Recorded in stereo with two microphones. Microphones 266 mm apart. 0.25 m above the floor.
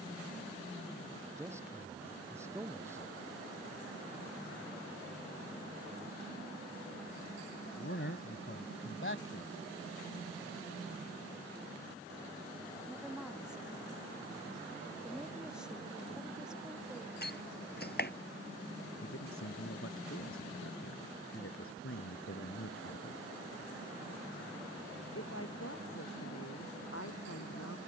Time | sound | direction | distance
1.4 | a man speaking | 10° right (ahead or behind) | ?
7.8 | a man speaking | 45° left (ahead or behind) | ?
12.9 | a woman speaking | 5° right (ahead or behind) | ?
17.2 | a door slam | 40° left (ahead or behind) | ?
19.0 | a man speaking | 55° left (ahead or behind) | ?
25.1 | a woman speaking | 60° left (ahead or behind) | ?